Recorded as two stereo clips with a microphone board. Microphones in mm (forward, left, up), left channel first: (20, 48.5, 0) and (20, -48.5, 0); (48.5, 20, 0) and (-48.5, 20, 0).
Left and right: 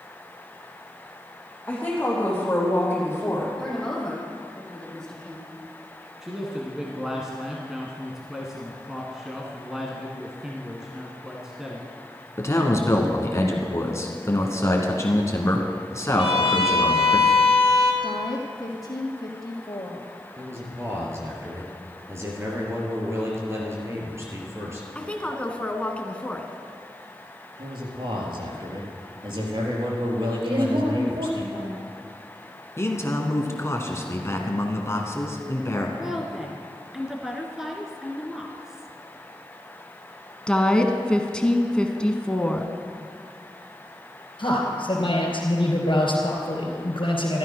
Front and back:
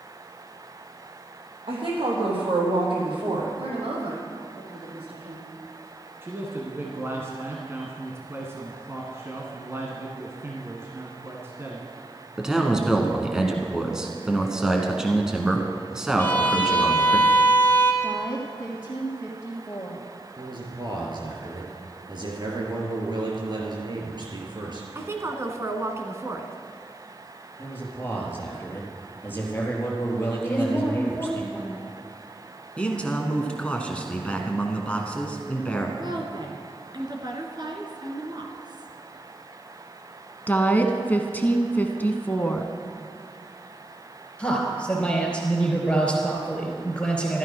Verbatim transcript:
I think I'll go for a walk in the forest. Turn him over. She lifted the big glass lamp down from its place on the clock shelf and lighted it with fingers now quite steady. The town was built on the edge of the woods, the north side touching the timber, the south approaching on the creek. Died fifteen fifty-four. There was a pause after it, as if everyone were willing to let his neighbor speak first. I think I'll go for a walk in the forest. There was a pause after it, as if everyone were willing to let his neighbor speak. He and Tom moved cautiously back among the boxes and barrels. Well then, and the butterflies and the moths. Died fifteen fifty-four. Ha, said my aunt, knitting her brows thoughtfully and glancing at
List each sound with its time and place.
1.7 s a woman speaking: 165° left, 5 m; by 3.5 s 155° left, 4.5 m
3.6 s a woman speaking: 175° left, 4.5 m
6.2 s a man speaking: 165° right, 1.6 m
12.4 s a man speaking: 100° left, 1.9 m
16.2 s a violin: 65° left, 2.5 m
18.0 s a woman speaking: 55° left, 2.5 m
20.4 s a man speaking: 150° right, 3.5 m
24.9 s a woman speaking: 155° left, 1.5 m
27.6 s a man speaking: 65° right, 3.5 m
30.4 s a woman speaking: 70° right, 5.5 m
32.8 s a man speaking: 65° left, 1.7 m
36.0 s a woman speaking: 175° right, 2 m
40.5 s a woman speaking: 30° left, 1.0 m
44.4 s a man speaking: 75° left, 3 m